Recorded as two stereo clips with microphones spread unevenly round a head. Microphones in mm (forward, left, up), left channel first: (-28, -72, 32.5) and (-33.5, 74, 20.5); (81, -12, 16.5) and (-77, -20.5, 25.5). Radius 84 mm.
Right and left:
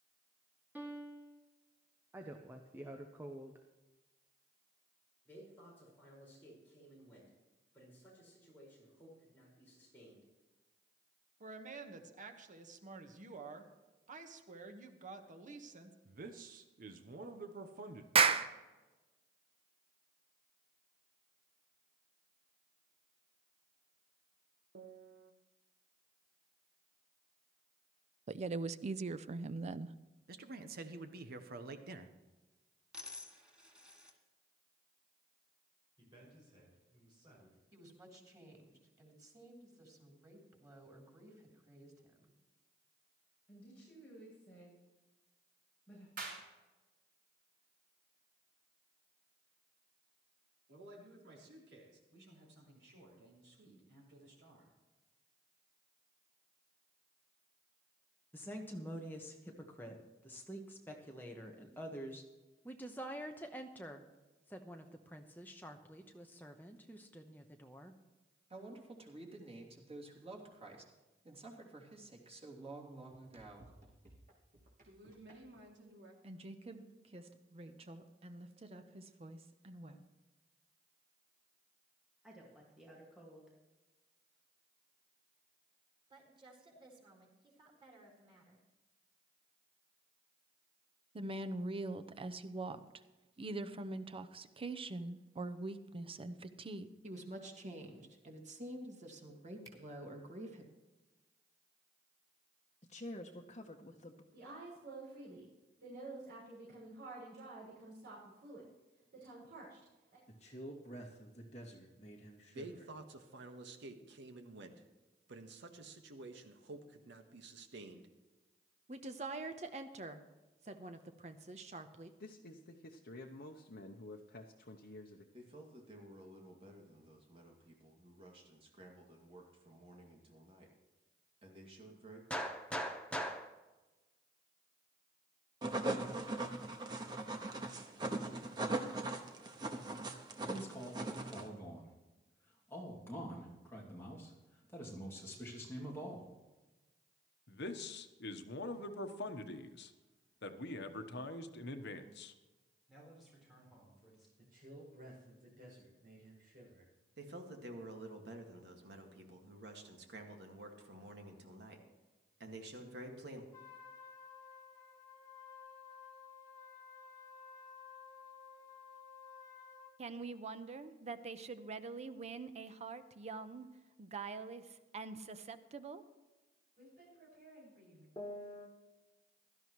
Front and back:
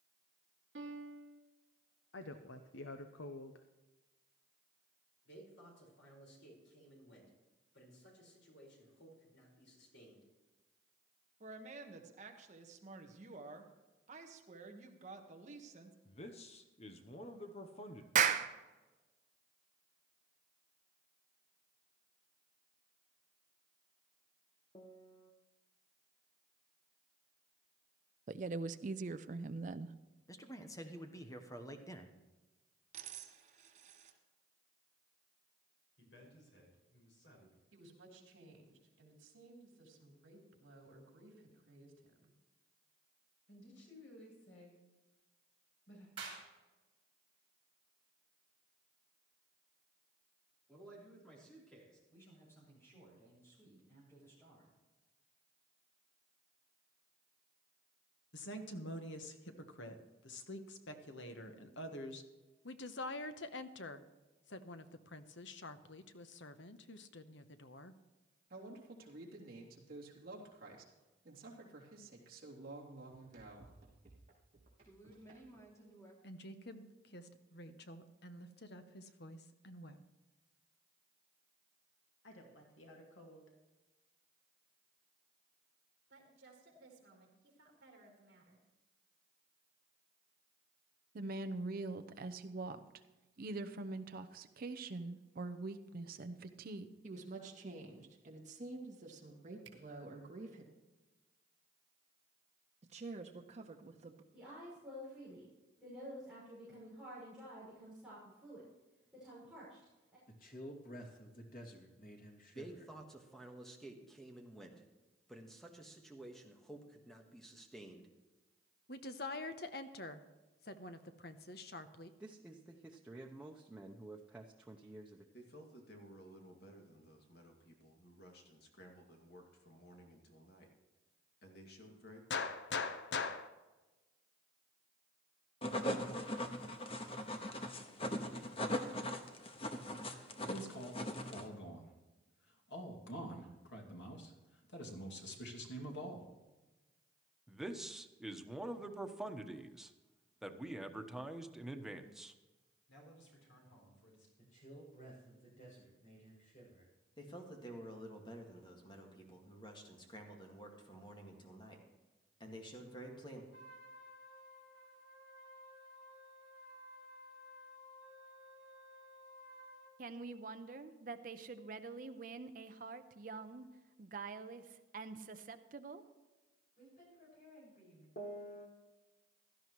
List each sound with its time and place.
0.8 s a piano: 175° left, 1.5 m
2.1 s a woman speaking: 15° left, 0.7 m
5.2 s a man speaking: 10° right, 5 m
11.4 s a woman speaking: 130° left, 1.4 m
16.1 s a man speaking: 55° left, 0.8 m
18.1 s a clap: 145° left, 0.7 m
24.8 s a piano: 65° left, 0.8 m
28.3 s a woman speaking: 140° left, 0.5 m
30.3 s a man speaking: 75° left, 1.0 m
32.9 s a dropped coin: straight behind, 1.7 m
36.0 s a man speaking: 25° left, 6 m
37.7 s a woman speaking: 160° left, 3.5 m
43.5 s a woman speaking: 5° right, 7 m
46.2 s a clap: 120° left, 5.5 m
50.7 s a man speaking: 90° left, 3.5 m
52.1 s a man speaking: 80° left, 7.5 m
58.3 s a woman speaking: 10° right, 1.4 m
62.6 s a woman speaking: 10° right, 0.9 m
68.5 s a man speaking: 145° left, 3 m
73.1 s running footsteps: 145° left, 2.5 m; by 75.7 s 120° left, 4 m
74.8 s a woman speaking: 75° left, 2.5 m
76.2 s a woman speaking: 35° left, 0.9 m
82.2 s a woman speaking: 5° left, 2.0 m
86.1 s a woman speaking: 150° left, 4 m
91.2 s a woman speaking: 145° left, 0.8 m
97.0 s a woman speaking: 130° left, 2.5 m
99.7 s a camera shutter: 160° left, 3 m
102.8 s a woman speaking: 130° right, 0.8 m
104.3 s a woman speaking: 95° left, 6 m
110.3 s a man speaking: 35° right, 2.5 m
112.5 s a man speaking: 90° left, 1.4 m
118.9 s a woman speaking: 40° left, 0.8 m
122.2 s a man speaking: 95° right, 0.8 m
125.3 s a man speaking: 35° left, 2 m
132.3 s a gunshot: 5° right, 0.8 m
135.6 s writing: 40° left, 0.8 m
140.5 s a man speaking: 10° right, 2.5 m
147.5 s a man speaking: 90° right, 1.1 m
152.9 s a man speaking: 5° left, 4 m
154.4 s a man speaking: 50° left, 6.5 m
157.2 s a man speaking: 70° left, 2.0 m
163.5 s a trumpet: 15° right, 2 m
170.0 s a woman speaking: 140° left, 0.8 m
176.8 s a woman speaking: 50° left, 7.5 m
178.2 s a piano: 30° right, 1.5 m